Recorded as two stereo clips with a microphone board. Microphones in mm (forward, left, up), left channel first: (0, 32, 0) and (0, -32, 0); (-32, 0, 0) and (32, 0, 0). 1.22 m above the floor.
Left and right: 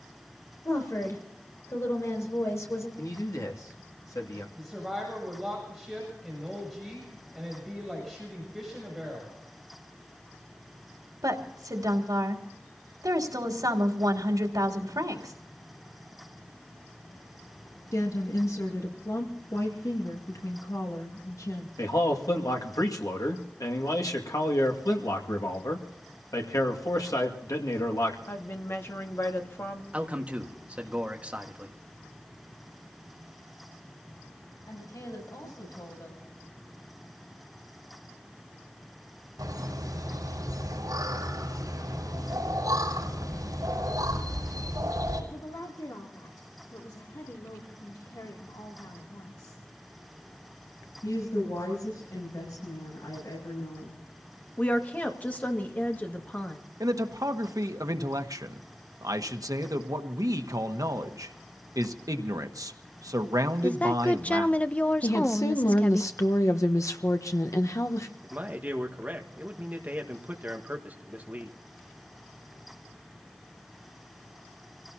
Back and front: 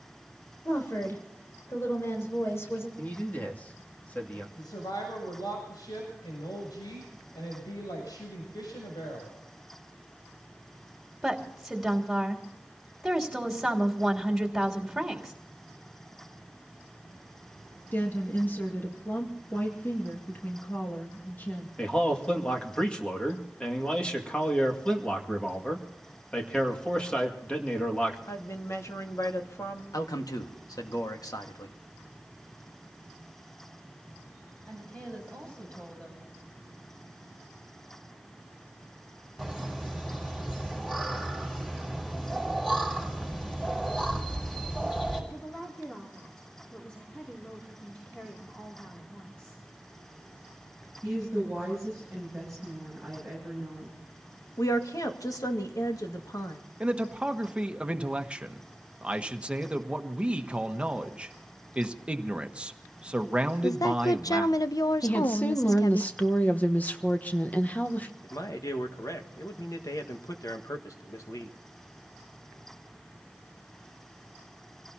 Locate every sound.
0.7 s a woman speaking: 130° left, 4 m
3.0 s a man speaking: 115° left, 2.5 m
4.6 s a woman speaking: straight behind, 7 m
11.2 s a woman speaking: 90° right, 3 m
17.9 s a woman speaking: 120° left, 2 m
21.8 s a man speaking: 105° left, 2 m
28.3 s a woman speaking: 135° left, 1.6 m
29.9 s a man speaking: 160° right, 1.7 m
34.7 s a woman speaking: 105° left, 8 m
39.4 s laughter: 100° right, 4.5 m
45.3 s a woman speaking: 105° left, 2.5 m
51.0 s a woman speaking: 95° left, 8 m
54.6 s a woman speaking: 155° left, 1.9 m
56.8 s a man speaking: 75° right, 1.3 m
63.6 s a woman speaking: 160° left, 0.6 m
65.0 s a woman speaking: 115° left, 1.1 m
68.2 s a man speaking: 155° right, 1.6 m